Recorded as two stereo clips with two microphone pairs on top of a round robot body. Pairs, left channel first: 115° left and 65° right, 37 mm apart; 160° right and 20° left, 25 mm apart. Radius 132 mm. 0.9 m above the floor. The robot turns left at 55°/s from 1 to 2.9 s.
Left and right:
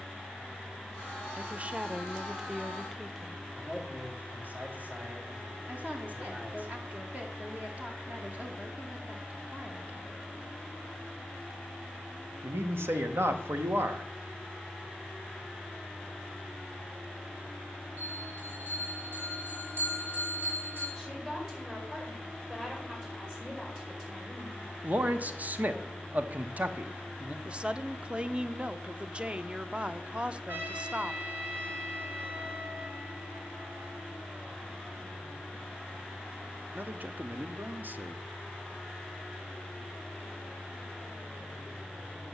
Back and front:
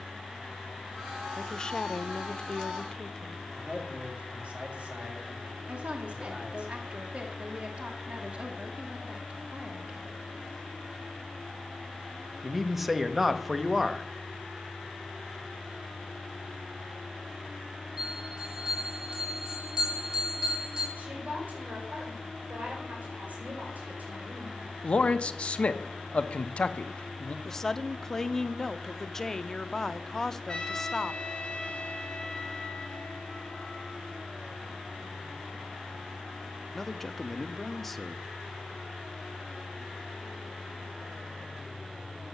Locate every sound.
1.4 s a woman speaking: 115° right, 0.6 m; by 3.4 s 160° left, 0.6 m
3.5 s a man speaking: 20° right, 2 m
5.7 s a woman speaking: 5° right, 1.2 m
12.4 s a man speaking: 65° right, 0.9 m
18.0 s a bell: 40° right, 3.5 m
20.9 s a woman speaking: 5° left, 5 m
24.8 s a man speaking: 120° right, 0.7 m
27.4 s a woman speaking: 145° right, 0.7 m
30.5 s a trumpet: 105° right, 2.0 m
36.7 s a man speaking: 95° right, 0.8 m